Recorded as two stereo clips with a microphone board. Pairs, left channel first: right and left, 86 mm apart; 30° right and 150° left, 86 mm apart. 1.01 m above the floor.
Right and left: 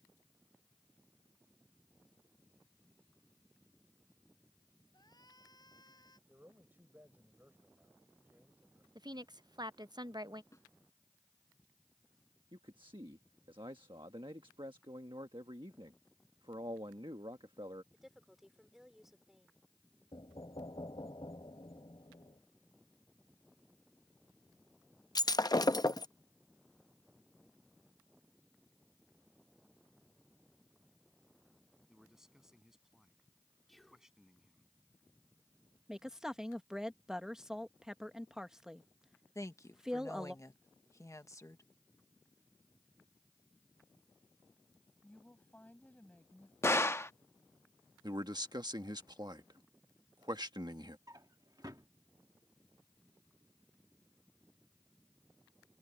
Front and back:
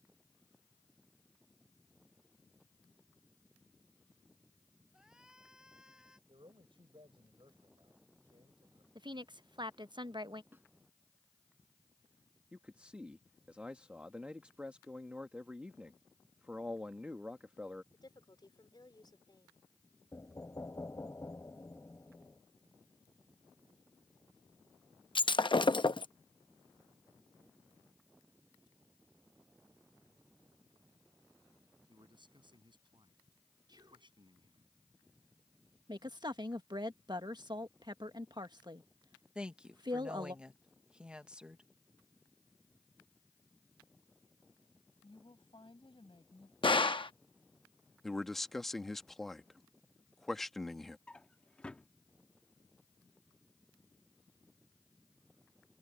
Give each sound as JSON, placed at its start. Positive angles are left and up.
{"t": 4.9, "sound": "a shout", "azimuth_deg": -125}
{"t": 6.3, "sound": "a man speaking", "azimuth_deg": 160}
{"t": 8.9, "sound": "a woman speaking", "azimuth_deg": 125}
{"t": 10.5, "sound": "a snare drum", "azimuth_deg": -145}
{"t": 12.5, "sound": "a man speaking", "azimuth_deg": 75}
{"t": 17.9, "sound": "a woman speaking", "azimuth_deg": 5}
{"t": 20.1, "sound": "knocking", "azimuth_deg": -85}
{"t": 25.1, "sound": "breaking glass", "azimuth_deg": -50}
{"t": 31.9, "sound": "a man speaking", "azimuth_deg": 175}
{"t": 33.7, "sound": "whispering", "azimuth_deg": 180}
{"t": 35.9, "sound": "a woman speaking", "azimuth_deg": 175}
{"t": 39.4, "sound": "a woman speaking", "azimuth_deg": -135}
{"t": 45.0, "sound": "a woman speaking", "azimuth_deg": -20}
{"t": 46.6, "sound": "a gunshot", "azimuth_deg": -30}
{"t": 48.0, "sound": "a man speaking", "azimuth_deg": 55}
{"t": 51.1, "sound": "a drawer", "azimuth_deg": 50}